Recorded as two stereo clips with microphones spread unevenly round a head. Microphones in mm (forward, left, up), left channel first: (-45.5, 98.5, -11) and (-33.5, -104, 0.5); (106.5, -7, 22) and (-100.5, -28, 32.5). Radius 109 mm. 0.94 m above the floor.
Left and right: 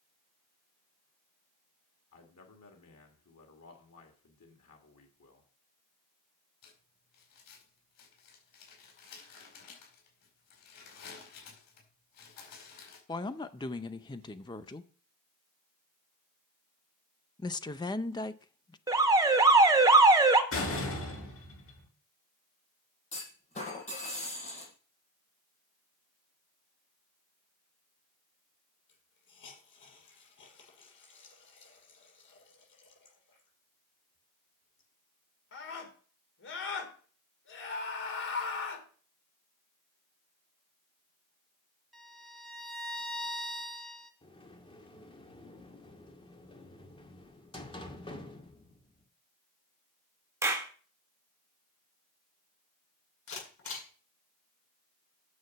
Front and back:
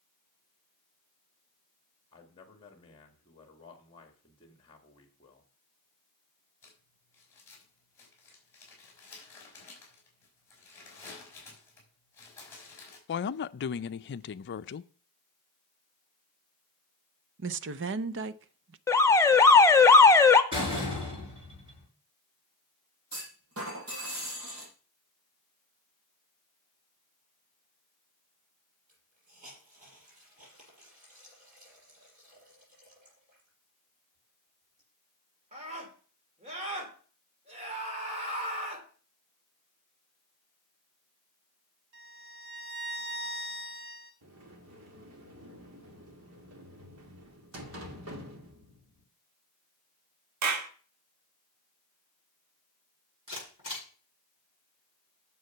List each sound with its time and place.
2.1 s a man speaking: 75° left, 1.9 m
6.6 s crumpling: 85° left, 5 m
13.1 s a woman speaking: 25° left, 0.5 m
17.4 s a woman speaking: 160° left, 0.6 m
18.9 s an alarm: 35° right, 0.9 m
20.5 s a door slam: 115° left, 8 m
23.1 s a clunk: 155° left, 5.5 m
28.9 s a hiss: 125° left, 7 m
35.5 s a scream: 125° left, 3.5 m
41.9 s a violin: straight behind, 2 m
44.2 s a sliding door: 160° left, 2 m
50.4 s a clap: 165° right, 1.7 m
53.3 s a camera shutter: 120° left, 8 m